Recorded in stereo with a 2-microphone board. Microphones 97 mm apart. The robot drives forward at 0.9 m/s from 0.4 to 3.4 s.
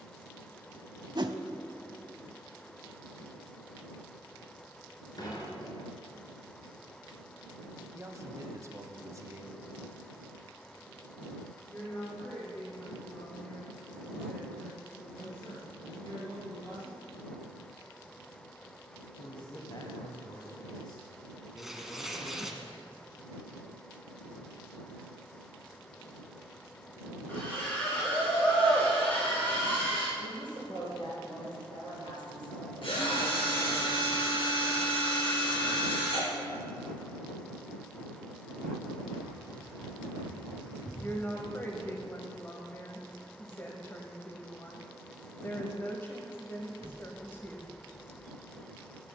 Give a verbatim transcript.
He often did this while he was skating. You're not afraid of being hurt out there? Oh yeah, for sure. If you ever look at the last it was the back one or the face. It was the one. You used to throw death noise everlasting stuff. You're not afraid of being left alone there, he said, turning to the light. There is no chance of any disturbance here.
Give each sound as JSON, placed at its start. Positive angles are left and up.
{"t": 1.1, "sound": "a whoosh", "side_deg": -50, "distance_m": 0.5}
{"t": 5.2, "sound": "dishes clattering", "side_deg": 45, "distance_m": 2.5}
{"t": 7.9, "sound": "a man speaking", "side_deg": -30, "distance_m": 1.0}
{"t": 11.7, "sound": "a woman speaking", "side_deg": 20, "distance_m": 3.5}
{"t": 15.1, "sound": "a man speaking", "side_deg": 25, "distance_m": 4.0}
{"t": 19.2, "sound": "a man speaking", "side_deg": 50, "distance_m": 1.3}
{"t": 21.6, "sound": "tearing paper", "side_deg": -5, "distance_m": 1.1}
{"t": 27.3, "sound": "a splash", "side_deg": 20, "distance_m": 3.0}
{"t": 30.2, "sound": "a woman speaking", "side_deg": 55, "distance_m": 4.5}
{"t": 32.8, "sound": "a drill", "side_deg": 60, "distance_m": 3.5}
{"t": 39.2, "sound": "keys jangling", "side_deg": -25, "distance_m": 2.5}
{"t": 41.0, "sound": "a woman speaking", "side_deg": 20, "distance_m": 0.9}
{"t": 46.8, "sound": "an explosion", "side_deg": -70, "distance_m": 0.5}